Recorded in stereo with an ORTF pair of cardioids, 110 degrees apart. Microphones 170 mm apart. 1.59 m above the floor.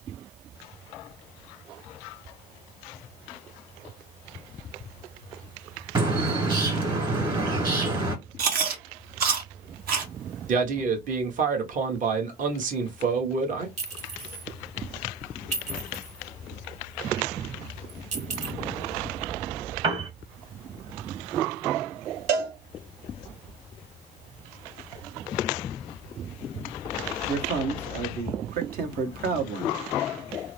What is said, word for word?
The idea of being fired upon by an unseen foe, would I? Here comes uh, the quick-tempered proud one.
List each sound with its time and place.
6.0 s a bird: 25° right, 1.7 m
8.4 s chewing: 60° right, 1.3 m
10.5 s a man speaking: 50° right, 1.3 m
13.8 s a clink: 45° right, 1.5 m
19.8 s a piano: 30° right, 1.3 m
22.3 s a cowbell: 65° right, 1.2 m
27.3 s a man speaking: 65° right, 1.1 m